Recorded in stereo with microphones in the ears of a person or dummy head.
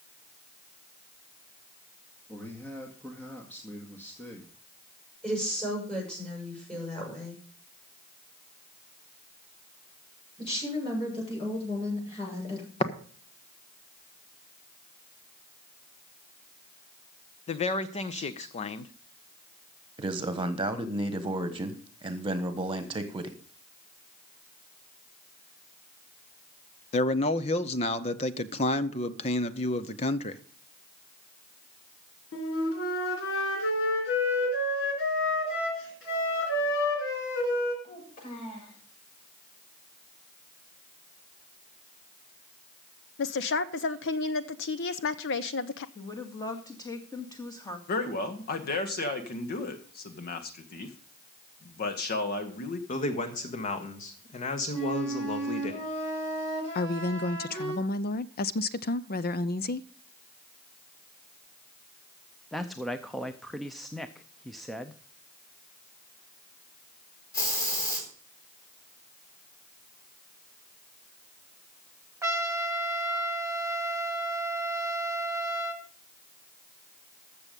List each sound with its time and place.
2.3 s a man speaking: 10° left (ahead or behind), 1.9 m
5.2 s a woman speaking: 5° left (ahead or behind), 7 m
10.4 s a woman speaking: 35° left (ahead or behind), 7 m
12.8 s tapping: 35° left (ahead or behind), 1.1 m
17.5 s a woman speaking: 40° left (ahead or behind), 0.9 m
20.0 s a man speaking: 25° right (ahead or behind), 1.3 m
26.9 s a man speaking: 40° left (ahead or behind), 0.7 m
32.3 s a flute: 70° left (ahead or behind), 3.5 m
37.8 s a child speaking: 45° left (ahead or behind), 6.5 m
43.2 s a woman speaking: 70° left (ahead or behind), 0.8 m
46.0 s a woman speaking: 20° left (ahead or behind), 2 m
47.9 s a man speaking: 55° left (ahead or behind), 1.7 m
52.9 s a man speaking: 40° left (ahead or behind), 1.8 m
54.7 s a flute: 40° left (ahead or behind), 3.5 m
56.8 s a woman speaking: 50° left (ahead or behind), 0.5 m
62.5 s a man speaking: centre (ahead or behind), 0.6 m
67.3 s a hiss: 20° left (ahead or behind), 4.5 m
72.2 s a trumpet: 15° right (ahead or behind), 1.3 m